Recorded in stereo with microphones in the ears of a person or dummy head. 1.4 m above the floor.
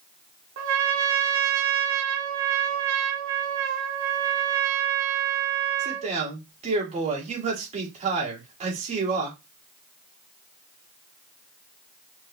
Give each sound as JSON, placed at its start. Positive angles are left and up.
{"t": 0.6, "sound": "a trumpet", "side_deg": -70, "distance_m": 0.8}
{"t": 5.8, "sound": "a man speaking", "side_deg": -35, "distance_m": 2.0}